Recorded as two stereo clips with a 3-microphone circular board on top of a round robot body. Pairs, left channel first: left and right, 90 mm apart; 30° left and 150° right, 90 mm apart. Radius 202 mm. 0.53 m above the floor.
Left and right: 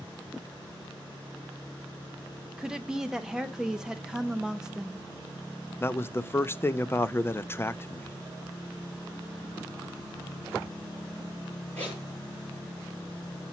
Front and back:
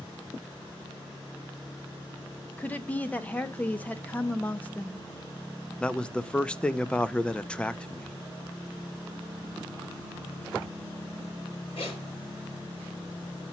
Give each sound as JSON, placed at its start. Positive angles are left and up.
{"t": 2.6, "sound": "a woman speaking", "azimuth_deg": -20, "distance_m": 1.0}
{"t": 5.8, "sound": "a man speaking", "azimuth_deg": 95, "distance_m": 0.7}
{"t": 11.8, "sound": "a zipper", "azimuth_deg": 20, "distance_m": 6.0}